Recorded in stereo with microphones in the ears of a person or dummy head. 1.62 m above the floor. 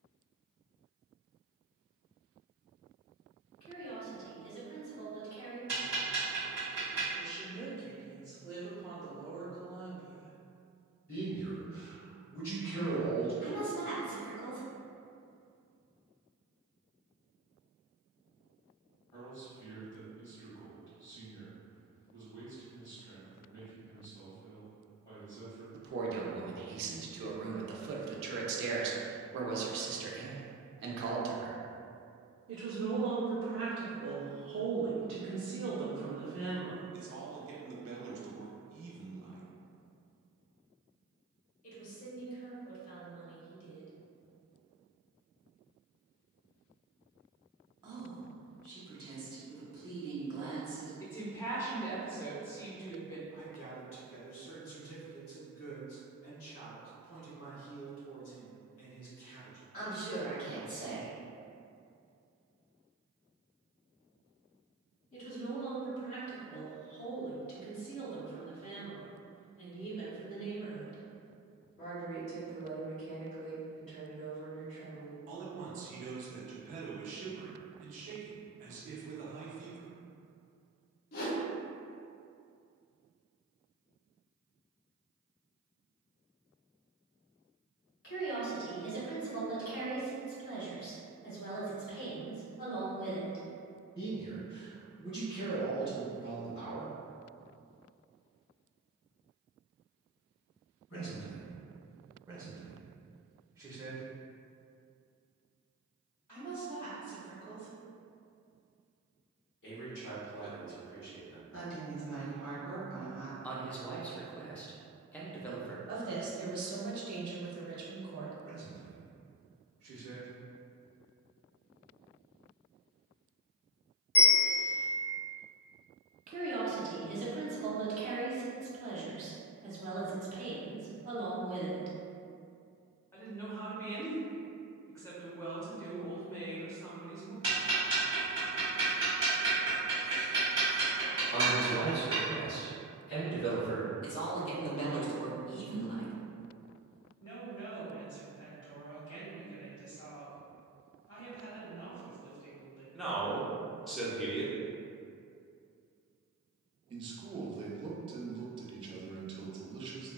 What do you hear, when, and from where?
3.6 s a woman speaking: 40° left (ahead or behind), 1.9 m
5.7 s ticking: 30° right (ahead or behind), 1.2 m
7.2 s a woman speaking: 15° right (ahead or behind), 0.9 m
11.1 s a man speaking: 55° left (ahead or behind), 1.7 m
13.4 s a woman speaking: 35° left (ahead or behind), 0.6 m
19.1 s a man speaking: 30° left (ahead or behind), 1.5 m
25.7 s a man speaking: 65° right (ahead or behind), 0.6 m
32.5 s a woman speaking: 60° right (ahead or behind), 0.6 m
36.9 s a man speaking: 75° right (ahead or behind), 0.9 m
41.6 s a woman speaking: 45° left (ahead or behind), 0.9 m
47.8 s a woman speaking: 20° right (ahead or behind), 0.6 m
51.0 s a woman speaking: 15° left (ahead or behind), 0.7 m
53.3 s a man speaking: 75° left (ahead or behind), 1.2 m
59.7 s a woman speaking: 45° left (ahead or behind), 1.4 m
65.1 s a woman speaking: 45° left (ahead or behind), 0.6 m
71.8 s a woman speaking: 50° left (ahead or behind), 1.4 m
75.3 s a man speaking: 45° right (ahead or behind), 0.8 m
81.1 s a whoosh: 50° left (ahead or behind), 0.5 m
88.0 s a woman speaking: 75° left (ahead or behind), 1.8 m
94.0 s a man speaking: 35° left (ahead or behind), 1.8 m
100.9 s a man speaking: 75° left (ahead or behind), 1.7 m
102.3 s a man speaking: 10° right (ahead or behind), 0.6 m
106.3 s a woman speaking: 35° left (ahead or behind), 1.7 m
109.6 s a man speaking: 65° left (ahead or behind), 1.0 m
111.5 s a woman speaking: 80° left, 1.6 m
113.4 s a man speaking: 10° left (ahead or behind), 0.5 m
115.9 s a woman speaking: 55° right (ahead or behind), 0.9 m
118.4 s a man speaking: 50° right (ahead or behind), 1.0 m
124.2 s a bell: 35° left (ahead or behind), 1.3 m
126.3 s a woman speaking: 40° right (ahead or behind), 1.0 m
133.1 s a woman speaking: 20° left (ahead or behind), 0.8 m
137.4 s ticking: 25° right (ahead or behind), 1.2 m
141.3 s a man speaking: 60° left (ahead or behind), 1.1 m
144.0 s a man speaking: 35° left (ahead or behind), 0.7 m
147.2 s a woman speaking: 40° left (ahead or behind), 1.8 m
152.9 s a man speaking: centre (ahead or behind), 0.7 m
156.9 s a man speaking: 30° right (ahead or behind), 0.5 m